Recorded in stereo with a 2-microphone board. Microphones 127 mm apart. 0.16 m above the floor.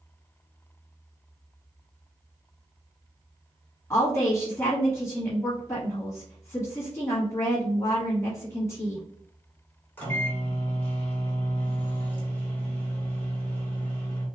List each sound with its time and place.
3.9 s a woman speaking: 25° left (ahead or behind), 1.2 m
10.0 s a microwave: 15° left (ahead or behind), 1.3 m